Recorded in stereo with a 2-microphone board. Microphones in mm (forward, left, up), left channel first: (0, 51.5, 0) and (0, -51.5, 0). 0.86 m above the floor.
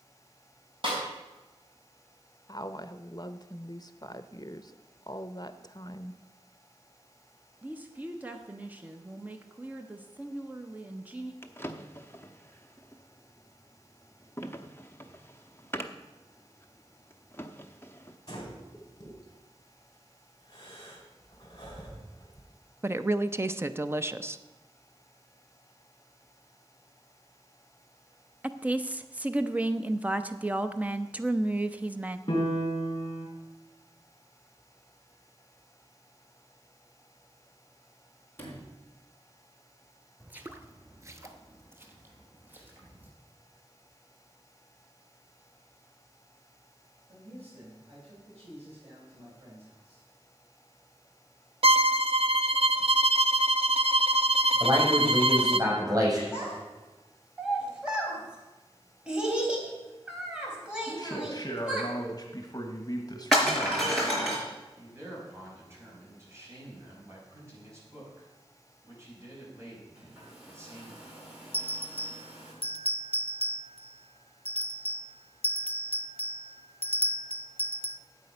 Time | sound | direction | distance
0.8 | a snare drum | 55° right (ahead or behind) | 4 m
2.5 | a woman speaking | 40° left (ahead or behind) | 0.6 m
7.6 | a woman speaking | 15° right (ahead or behind) | 0.8 m
11.4 | a drawer | 20° left (ahead or behind) | 0.8 m
18.3 | breathing | 40° left (ahead or behind) | 3.5 m
22.8 | a woman speaking | 25° right (ahead or behind) | 0.5 m
28.4 | a woman speaking | 15° right (ahead or behind) | 0.7 m
32.3 | a piano | 40° left (ahead or behind) | 3.5 m
38.4 | a sliding door | 20° left (ahead or behind) | 4 m
40.2 | footsteps | 15° right (ahead or behind) | 1.1 m
47.1 | a man speaking | 85° right | 5.5 m
51.6 | a violin | 65° right (ahead or behind) | 0.5 m
54.6 | a man speaking | 40° right (ahead or behind) | 6.5 m
56.3 | a child speaking | 10° right (ahead or behind) | 3.5 m
60.9 | a man speaking | 40° left (ahead or behind) | 1.3 m
63.3 | breaking glass | centre (ahead or behind) | 4.5 m
64.8 | a man speaking | 30° right (ahead or behind) | 5 m
70.0 | a hair dryer | 10° right (ahead or behind) | 6.5 m
71.5 | a bell | 65° left (ahead or behind) | 0.6 m